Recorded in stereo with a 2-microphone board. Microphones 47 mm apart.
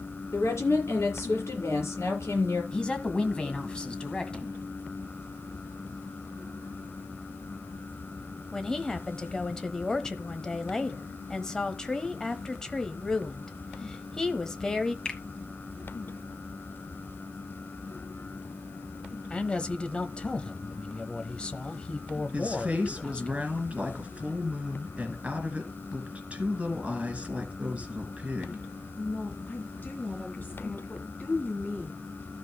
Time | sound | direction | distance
0.3 | a woman speaking | 70° left (ahead or behind) | 5.5 m
2.7 | a man speaking | 20° left (ahead or behind) | 1.9 m
8.5 | a woman speaking | 15° left (ahead or behind) | 0.9 m
15.1 | a finger snap | 20° left (ahead or behind) | 1.5 m
19.3 | a man speaking | 20° left (ahead or behind) | 1.0 m
22.3 | a woman speaking | 25° right (ahead or behind) | 2.5 m
29.0 | a woman speaking | 40° left (ahead or behind) | 3 m